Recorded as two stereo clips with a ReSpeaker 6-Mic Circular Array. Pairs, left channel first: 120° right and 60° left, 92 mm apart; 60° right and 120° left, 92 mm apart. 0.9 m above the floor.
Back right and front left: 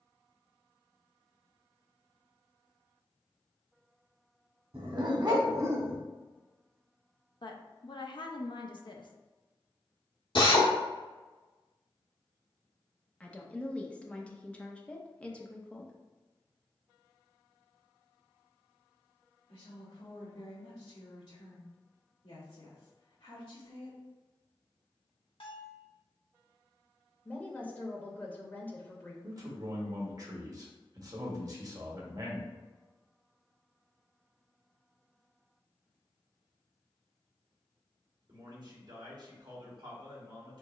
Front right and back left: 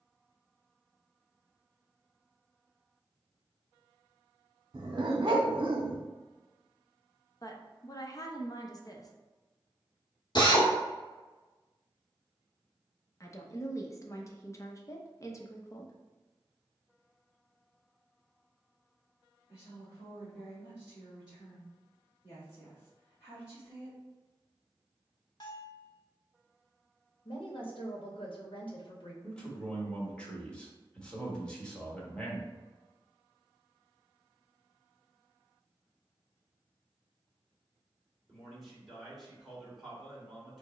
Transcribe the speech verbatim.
But what I have in mind is this. I don't in the least mind taking charge of it, answered Wingfold. I shall look forward very much to your return. Yes, yes. How did you say it? Many less durable goods are rented for brief... Roots were growing among the trees, and some of these he saw that men... The morning she died, she called her papa and mama to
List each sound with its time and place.
4.7 s a dog barking: 85° left, 1.1 m; by 6.0 s 130° left, 0.6 m
7.4 s a woman speaking: 100° right, 0.7 m
10.3 s a drill: 100° right, 0.9 m
13.2 s a woman speaking: 55° right, 0.7 m
19.5 s a woman speaking: 120° right, 1.7 m
25.4 s a bell: 105° right, 1.1 m
27.2 s a woman speaking: 50° right, 0.8 m
29.2 s a man speaking: 15° left, 1.4 m
38.3 s a man speaking: 30° left, 1.8 m